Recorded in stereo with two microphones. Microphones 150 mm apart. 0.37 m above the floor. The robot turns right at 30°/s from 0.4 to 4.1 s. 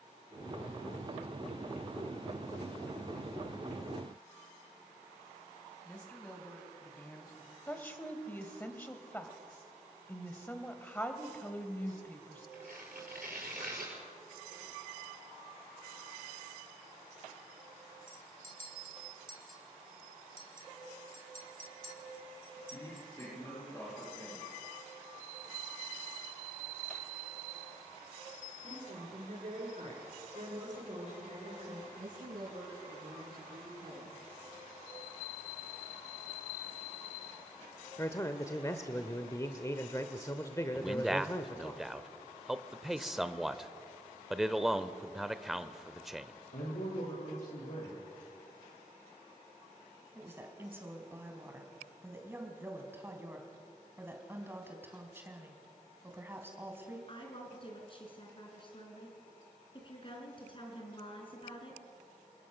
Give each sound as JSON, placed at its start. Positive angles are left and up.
{"t": 5.8, "sound": "a woman speaking", "side_deg": 10, "distance_m": 2.0}
{"t": 7.7, "sound": "a woman speaking", "side_deg": 10, "distance_m": 1.9}
{"t": 12.5, "sound": "tearing paper", "side_deg": -80, "distance_m": 5.5}
{"t": 18.1, "sound": "a clink", "side_deg": -70, "distance_m": 2.5}
{"t": 22.6, "sound": "a man speaking", "side_deg": 20, "distance_m": 8.5}
{"t": 28.6, "sound": "a woman speaking", "side_deg": -55, "distance_m": 6.5}
{"t": 32.0, "sound": "a woman speaking", "side_deg": -65, "distance_m": 6.0}
{"t": 38.0, "sound": "a man speaking", "side_deg": 20, "distance_m": 1.0}
{"t": 40.7, "sound": "a man speaking", "side_deg": -5, "distance_m": 0.9}
{"t": 46.5, "sound": "a man speaking", "side_deg": 65, "distance_m": 8.5}
{"t": 50.1, "sound": "a woman speaking", "side_deg": -15, "distance_m": 3.0}
{"t": 57.1, "sound": "a woman speaking", "side_deg": 35, "distance_m": 4.0}